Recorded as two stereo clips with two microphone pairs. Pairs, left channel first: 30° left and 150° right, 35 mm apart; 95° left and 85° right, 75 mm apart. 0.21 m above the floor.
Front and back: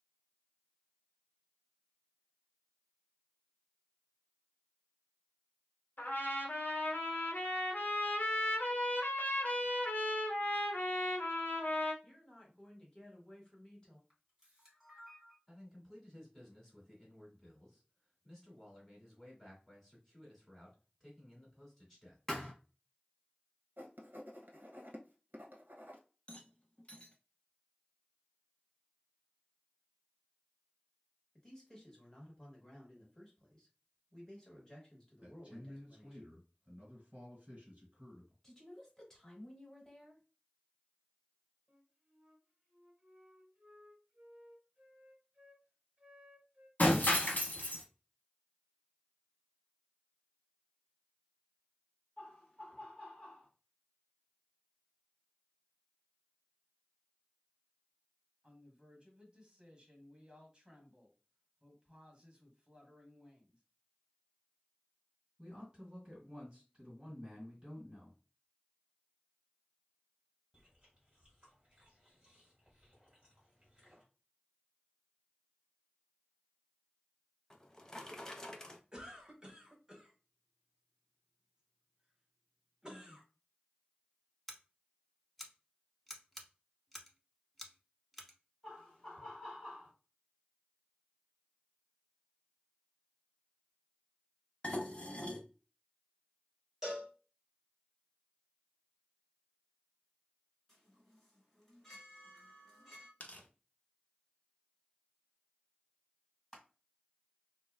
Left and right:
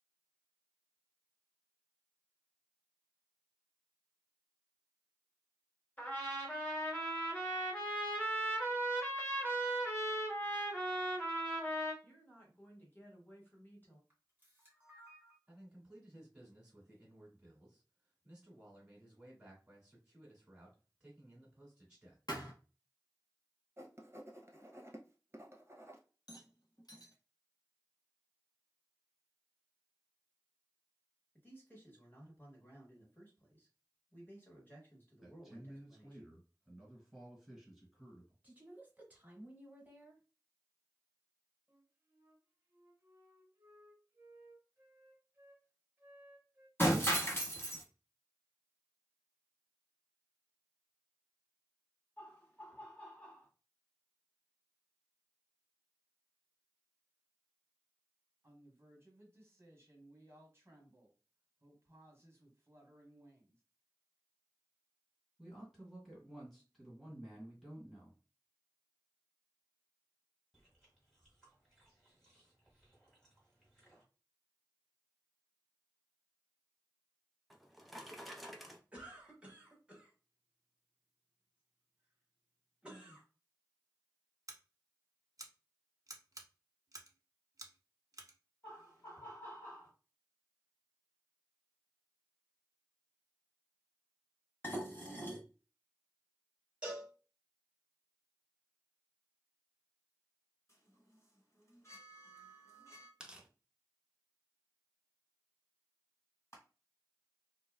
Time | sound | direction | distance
6.0 | a trumpet | 25° left | 0.9 m
12.0 | a woman speaking | 75° left | 1.2 m
14.1 | a camera shutter | 115° right | 1.6 m
15.5 | a man speaking | 30° right | 1.3 m
22.3 | a thud | 115° left | 1.4 m
23.8 | writing | 145° right | 0.8 m
26.3 | a rattle | 85° left | 1.0 m
31.4 | a man speaking | 80° left | 1.3 m
35.2 | a man speaking | 175° right | 1.7 m
38.4 | a woman speaking | 35° right | 1.1 m
41.7 | a flute | 125° right | 1.0 m
46.8 | breaking glass | 40° left | 1.2 m
52.2 | laughter | 50° left | 1.0 m
58.4 | a woman speaking | 105° right | 1.2 m
65.4 | a man speaking | straight behind | 2.0 m
70.5 | chewing | straight behind | 1.8 m
77.5 | a drawer | 5° left | 0.5 m
78.9 | a cough | 135° right | 1.0 m
84.5 | scissors | 55° right | 0.7 m
88.6 | laughter | 75° left | 1.7 m
94.6 | dishes clattering | 50° left | 0.8 m
96.8 | a cowbell | 115° right | 1.2 m
100.7 | a chime | 110° left | 2 m
103.2 | tearing paper | 10° right | 0.6 m
106.5 | crushing | 120° left | 1.9 m